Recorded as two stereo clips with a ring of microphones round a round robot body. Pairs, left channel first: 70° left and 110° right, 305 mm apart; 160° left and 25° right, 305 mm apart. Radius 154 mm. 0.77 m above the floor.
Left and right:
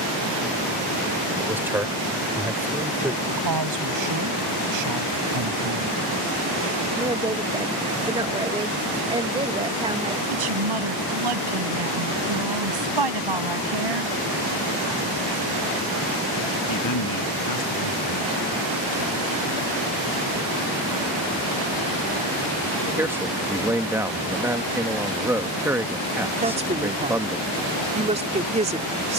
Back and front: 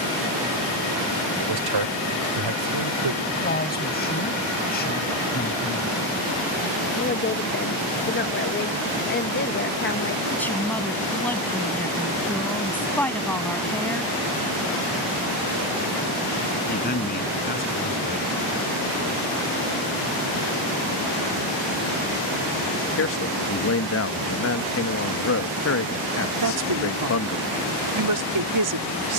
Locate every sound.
1.4 s a man speaking: 30° right
3.3 s a woman speaking: 140° right
7.0 s a woman speaking: 175° right
10.3 s a woman speaking: 120° right
16.7 s a man speaking: 95° left
23.0 s a man speaking: 170° left
26.4 s a woman speaking: 45° right